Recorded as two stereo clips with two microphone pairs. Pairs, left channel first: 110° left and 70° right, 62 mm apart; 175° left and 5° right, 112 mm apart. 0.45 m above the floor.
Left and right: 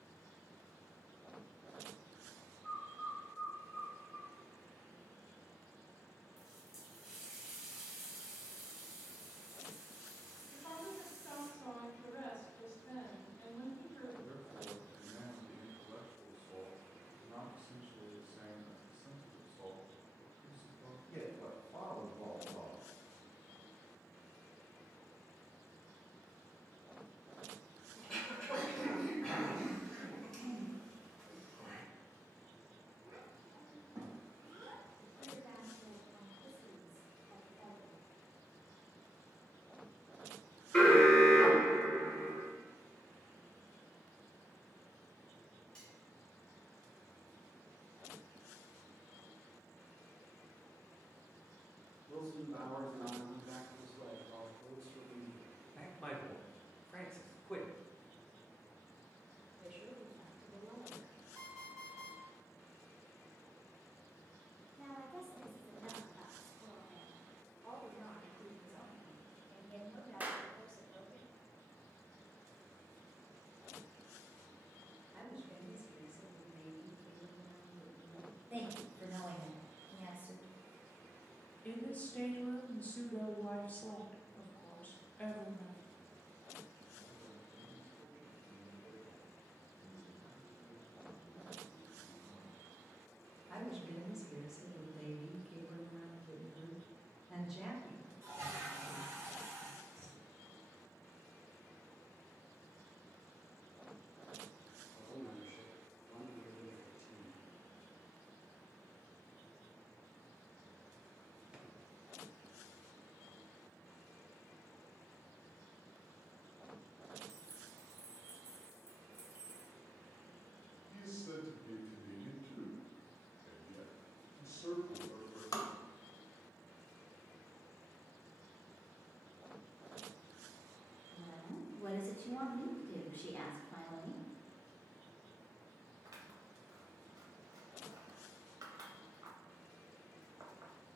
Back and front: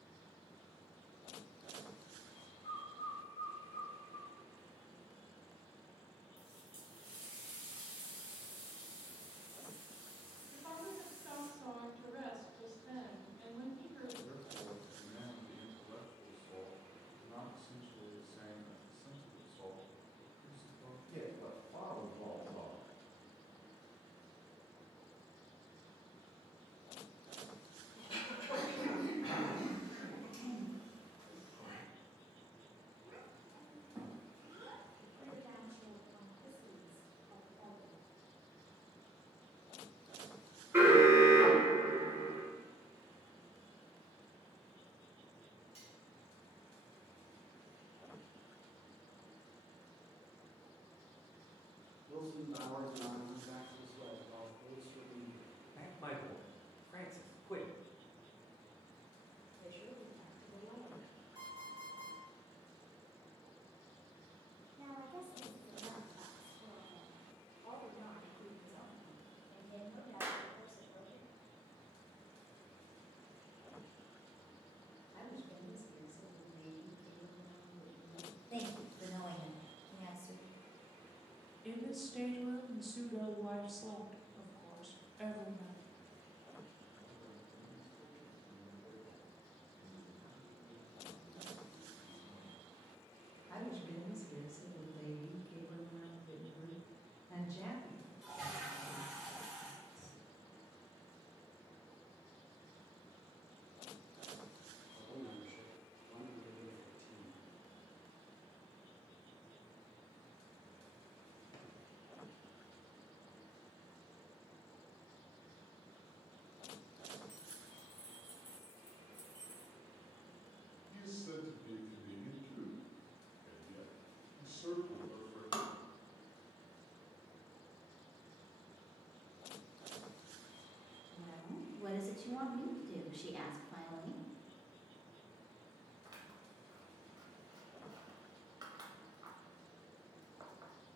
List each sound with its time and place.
2.6 s a bird: 160° right, 1.6 m
6.4 s a running tap: 155° right, 1.5 m
10.5 s a woman speaking: 80° left, 1.6 m
14.2 s a man speaking: 100° right, 0.7 m
21.1 s a man speaking: 165° left, 1.8 m
28.0 s throat clearing: 170° right, 1.9 m
33.0 s a child speaking: 70° right, 1.7 m
35.0 s a woman speaking: 10° left, 1.2 m
40.7 s an alarm: 45° left, 1.3 m
45.8 s cutlery clinking: 170° right, 1.9 m
52.1 s a man speaking: 50° right, 1.9 m
55.8 s a man speaking: 165° left, 0.8 m
59.6 s a woman speaking: 140° right, 1.2 m
61.4 s an alarm clock: 55° right, 1.7 m
64.8 s a woman speaking: 25° left, 1.5 m
67.6 s a woman speaking: 175° left, 1.3 m
70.2 s a clap: 40° right, 0.6 m
75.1 s a woman speaking: 135° right, 1.6 m
78.5 s a woman speaking: 125° right, 1.7 m
81.6 s a woman speaking: 80° left, 0.8 m
87.0 s a man speaking: 85° right, 1.8 m
93.5 s a woman speaking: 150° right, 1.5 m
98.2 s a toilet flushing: 90° right, 1.6 m
104.9 s a man speaking: 110° left, 1.7 m
111.5 s a drawer: 140° right, 0.6 m
117.3 s keys jangling: 115° right, 1.1 m
120.9 s a man speaking: 120° left, 1.7 m
125.5 s tapping: 125° left, 0.6 m
131.1 s a woman speaking: 85° left, 1.0 m
136.1 s scissors: 55° right, 0.7 m